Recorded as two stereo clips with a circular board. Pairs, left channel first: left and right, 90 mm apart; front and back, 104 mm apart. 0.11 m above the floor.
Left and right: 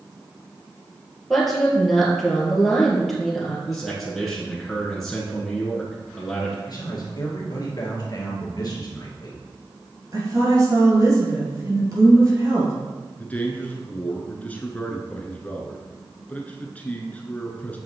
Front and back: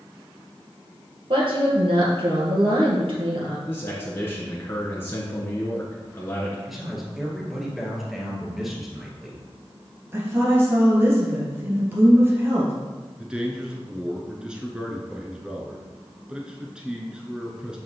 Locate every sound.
1.3 s a woman speaking: straight behind, 2.0 m
3.7 s a man speaking: 5° left, 1.3 m
6.7 s a man speaking: 95° left, 1.9 m
10.1 s a woman speaking: 120° right, 1.8 m
13.2 s a man speaking: 115° left, 1.1 m